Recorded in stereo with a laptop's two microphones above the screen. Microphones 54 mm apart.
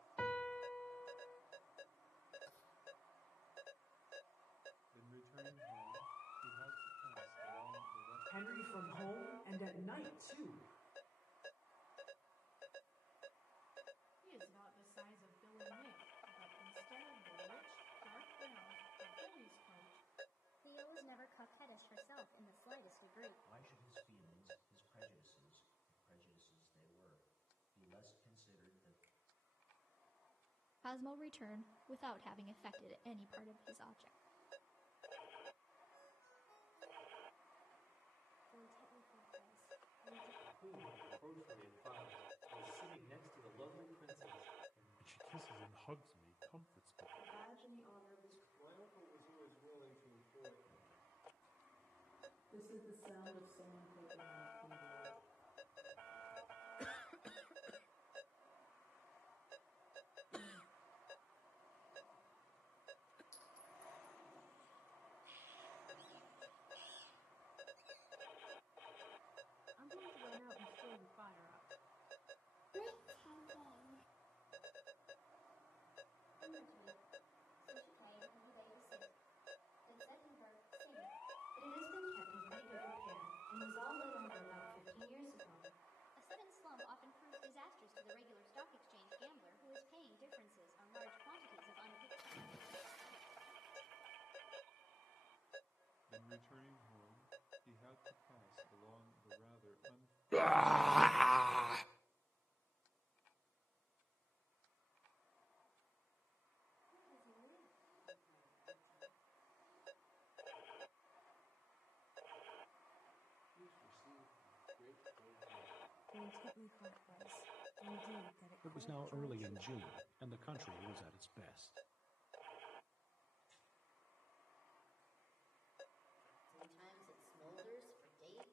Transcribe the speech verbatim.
In returning home, he had to pass along the west. Henry from home and at night too. He is about the size of Billy Nick, but instead of the rich, dark brown of Billy's coat. Theo was never coquettish herself in the slightest degree. Why should his feelings, his prejudices, if prejudices they were, be less considered than... Cosmo returned without having affected any part of his object. The queen, approachfully and fond, was sitting next to the lovely princess, and she kisses and hugs me, comforts me. Imagine the honor of this. My uncle was always willing to employ. This is the sound of someone taking on the I'm going to run out and stir the fire up. To the regular stock exchange gambler who is paying differences on large quantities of unpicked. In returning home, he had to pass along the rather un. It was now early in June, and the country was at its best. Sometimes it smolders for days.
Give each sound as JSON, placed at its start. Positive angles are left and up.
{"t": 0.2, "sound": "a piano", "side_deg": 20, "distance_m": 0.6}
{"t": 2.5, "sound": "writing", "side_deg": 40, "distance_m": 7.0}
{"t": 4.9, "sound": "a man speaking", "side_deg": -65, "distance_m": 1.9}
{"t": 8.3, "sound": "a woman speaking", "side_deg": 65, "distance_m": 3.5}
{"t": 14.2, "sound": "a woman speaking", "side_deg": 20, "distance_m": 1.8}
{"t": 20.6, "sound": "a woman speaking", "side_deg": 55, "distance_m": 1.0}
{"t": 23.4, "sound": "a man speaking", "side_deg": 25, "distance_m": 6.0}
{"t": 29.0, "sound": "a finger snap", "side_deg": -45, "distance_m": 1.5}
{"t": 30.8, "sound": "a woman speaking", "side_deg": 0, "distance_m": 0.6}
{"t": 35.9, "sound": "a ringtone", "side_deg": 80, "distance_m": 5.0}
{"t": 38.5, "sound": "a woman speaking", "side_deg": -15, "distance_m": 4.0}
{"t": 40.4, "sound": "a man speaking", "side_deg": -10, "distance_m": 5.5}
{"t": 45.0, "sound": "a man speaking", "side_deg": 0, "distance_m": 0.7}
{"t": 47.2, "sound": "a woman speaking", "side_deg": 20, "distance_m": 5.0}
{"t": 48.6, "sound": "a man speaking", "side_deg": 50, "distance_m": 4.0}
{"t": 50.7, "sound": "typing on a keyboard", "side_deg": 55, "distance_m": 7.5}
{"t": 56.8, "sound": "a cough", "side_deg": 15, "distance_m": 0.6}
{"t": 63.3, "sound": "a clink", "side_deg": 65, "distance_m": 3.5}
{"t": 65.2, "sound": "a bird", "side_deg": -50, "distance_m": 3.5}
{"t": 69.8, "sound": "a woman speaking", "side_deg": -35, "distance_m": 0.8}
{"t": 72.7, "sound": "a child speaking", "side_deg": 15, "distance_m": 0.5}
{"t": 76.4, "sound": "a woman speaking", "side_deg": 80, "distance_m": 7.5}
{"t": 81.6, "sound": "a woman speaking", "side_deg": 25, "distance_m": 8.0}
{"t": 86.2, "sound": "a woman speaking", "side_deg": 5, "distance_m": 5.5}
{"t": 92.2, "sound": "a splash", "side_deg": 5, "distance_m": 0.7}
{"t": 96.1, "sound": "a man speaking", "side_deg": 0, "distance_m": 1.5}
{"t": 100.3, "sound": "a scream", "side_deg": 0, "distance_m": 0.8}
{"t": 106.9, "sound": "a woman speaking", "side_deg": 75, "distance_m": 4.0}
{"t": 113.5, "sound": "a man speaking", "side_deg": 10, "distance_m": 3.0}
{"t": 116.1, "sound": "a woman speaking", "side_deg": 45, "distance_m": 1.0}
{"t": 118.6, "sound": "a man speaking", "side_deg": -20, "distance_m": 0.6}
{"t": 123.4, "sound": "tearing paper", "side_deg": -5, "distance_m": 3.0}
{"t": 126.5, "sound": "a woman speaking", "side_deg": -10, "distance_m": 4.5}